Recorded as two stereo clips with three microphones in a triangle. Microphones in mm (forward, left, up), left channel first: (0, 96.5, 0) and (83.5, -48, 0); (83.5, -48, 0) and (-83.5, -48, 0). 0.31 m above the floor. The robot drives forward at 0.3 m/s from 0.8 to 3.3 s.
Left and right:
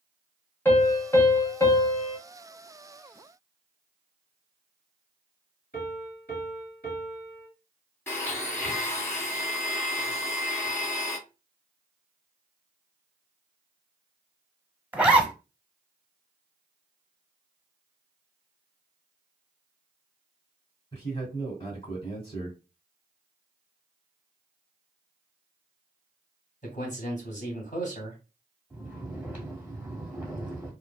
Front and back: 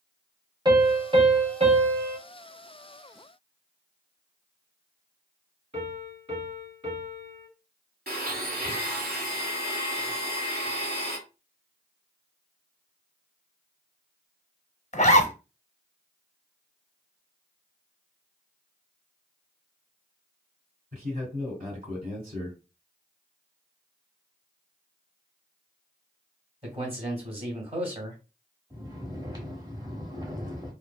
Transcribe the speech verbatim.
He had no adequate answer. The coincidence was even closer.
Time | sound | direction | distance
0.7 | a piano | straight behind | 0.7 m
5.7 | a piano | 135° left | 1.5 m
8.1 | a blender | 165° right | 1.2 m
14.9 | a zipper | 20° left | 0.6 m
20.9 | a man speaking | 170° left | 2 m
26.6 | a man speaking | 140° left | 1.3 m
28.7 | snoring | 130° right | 1.3 m